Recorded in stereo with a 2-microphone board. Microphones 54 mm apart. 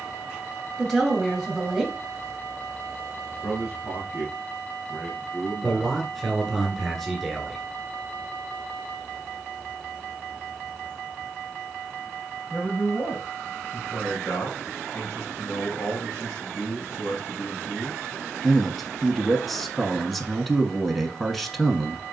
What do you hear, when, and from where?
0.8 s a woman speaking: 5° left (ahead or behind), 2.5 m
3.4 s a man speaking: 65° left (ahead or behind), 3.5 m
5.6 s a man speaking: 5° left (ahead or behind), 1.6 m
12.5 s a man speaking: 75° left (ahead or behind), 4.5 m
18.4 s a man speaking: centre (ahead or behind), 1.2 m